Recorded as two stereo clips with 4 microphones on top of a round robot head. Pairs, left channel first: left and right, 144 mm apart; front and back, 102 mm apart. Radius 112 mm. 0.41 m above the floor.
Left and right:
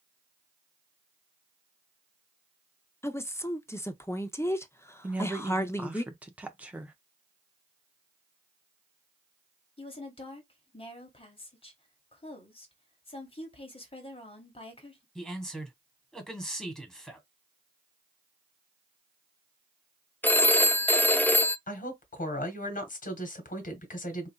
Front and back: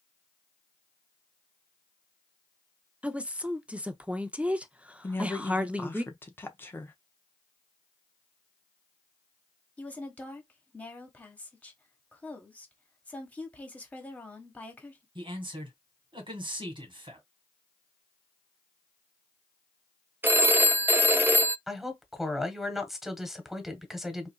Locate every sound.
3.0 s a woman speaking: 125° left, 0.8 m
5.0 s a woman speaking: 25° right, 0.8 m
9.8 s a woman speaking: 70° left, 1.6 m
15.2 s a man speaking: 175° left, 1.8 m
20.2 s a phone ringing: 145° left, 0.5 m
21.7 s a woman speaking: 90° left, 1.6 m